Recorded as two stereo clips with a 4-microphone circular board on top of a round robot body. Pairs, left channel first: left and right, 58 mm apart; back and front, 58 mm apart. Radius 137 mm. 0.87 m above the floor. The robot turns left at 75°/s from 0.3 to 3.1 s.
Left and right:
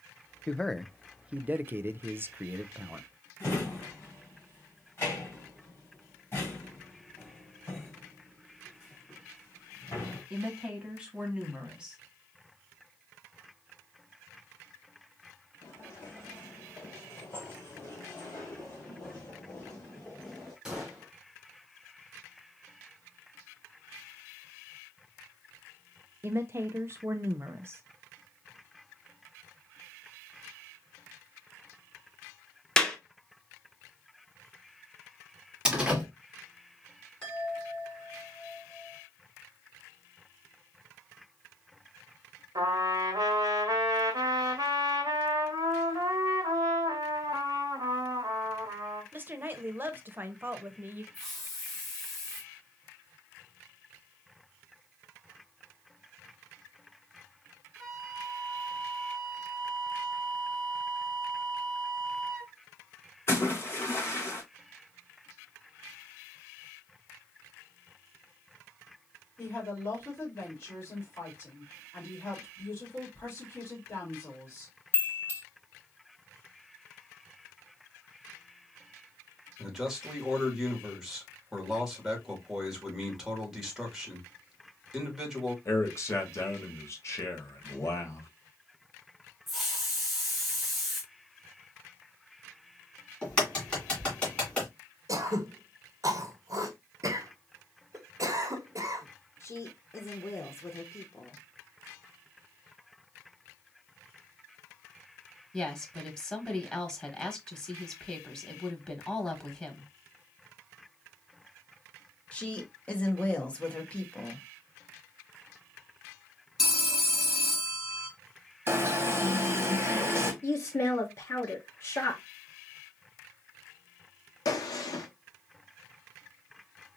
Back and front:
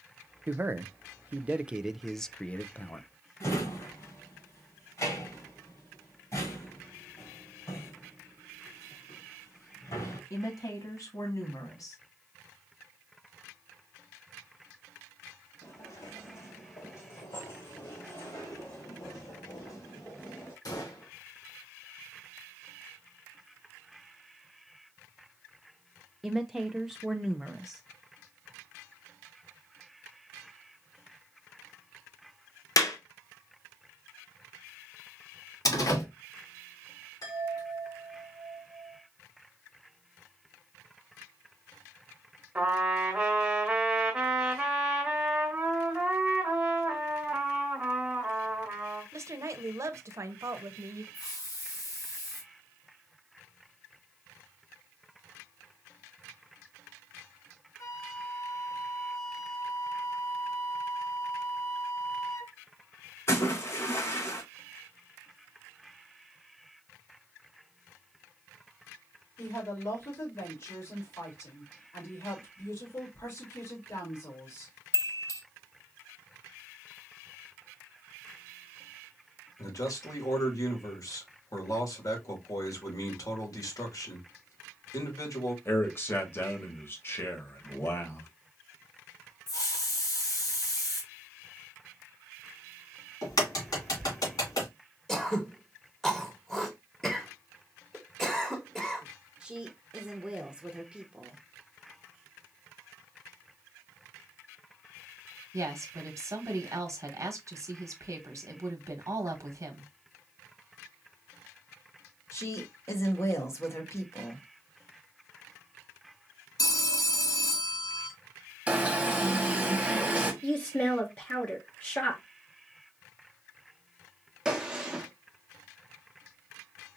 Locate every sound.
0.5 s a man speaking: 25° left, 0.6 m; by 3.1 s 170° right, 0.6 m
3.4 s a drawer: 145° left, 3 m
10.3 s a woman speaking: 165° right, 2 m
15.6 s footsteps: 145° left, 3.5 m; by 20.6 s straight behind, 0.8 m
20.6 s a gunshot: 170° right, 0.8 m
26.2 s a woman speaking: 85° right, 0.6 m
32.8 s a clap: 165° left, 1.0 m
35.6 s a door slam: 165° right, 1.6 m
37.2 s a chime: 165° left, 3 m
42.5 s a trumpet: 75° right, 1.2 m
49.1 s a woman speaking: 35° right, 0.9 m
51.1 s a hiss: 175° left, 1.6 m
57.8 s a flute: 170° left, 3 m
63.3 s a splash: 140° left, 3 m
69.4 s a woman speaking: 150° left, 3.5 m
74.9 s a chime: 150° left, 3.5 m
79.6 s a man speaking: 175° right, 2 m
85.7 s a man speaking: 130° left, 1.7 m
89.5 s a hiss: 175° right, 1.6 m
93.2 s a crack: 165° left, 2 m
95.1 s throat clearing: 100° right, 1.3 m
99.4 s a woman speaking: 70° left, 1.1 m
105.5 s a woman speaking: 15° left, 1.2 m
112.3 s a woman speaking: 155° left, 1.5 m
116.6 s a phone ringing: 175° right, 1.3 m
118.7 s an alarm: 65° right, 1.4 m
120.4 s a woman speaking: 125° left, 1.1 m
124.5 s a gunshot: 75° left, 0.7 m